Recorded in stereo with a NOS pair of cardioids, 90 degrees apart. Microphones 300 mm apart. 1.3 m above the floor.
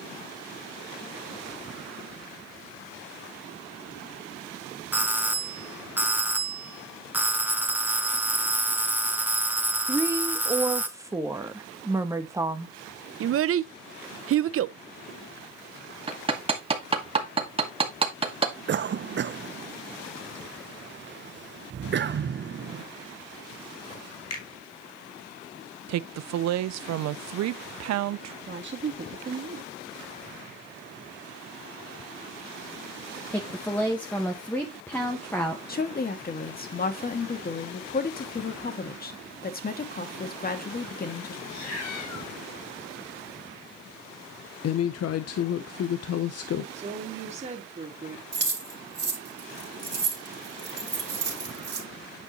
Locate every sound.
4.9 s a doorbell: 5° right, 1.0 m
9.9 s a woman speaking: 10° right, 1.3 m
13.2 s a child speaking: 50° right, 0.6 m
16.1 s hammering: 20° right, 2 m
18.7 s a cough: 35° right, 0.8 m
24.3 s a finger snap: 55° left, 3.5 m
25.9 s a woman speaking: 60° right, 0.6 m
28.5 s a woman speaking: 40° right, 2.5 m
33.3 s a woman speaking: 5° left, 1.5 m
35.7 s a woman speaking: 30° left, 2.0 m
41.5 s a cat meowing: 65° left, 3.5 m
44.6 s a woman speaking: 55° left, 0.9 m
46.8 s a woman speaking: 20° right, 3 m
48.3 s keys jangling: 35° right, 2.5 m